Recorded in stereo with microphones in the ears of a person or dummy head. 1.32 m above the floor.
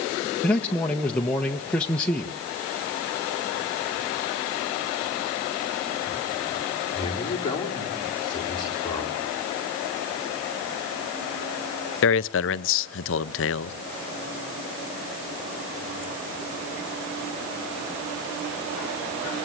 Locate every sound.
0.4 s a man speaking: 10° left (ahead or behind), 1.1 m
7.0 s a man speaking: 20° left (ahead or behind), 4.5 m
12.0 s a man speaking: 55° left (ahead or behind), 0.8 m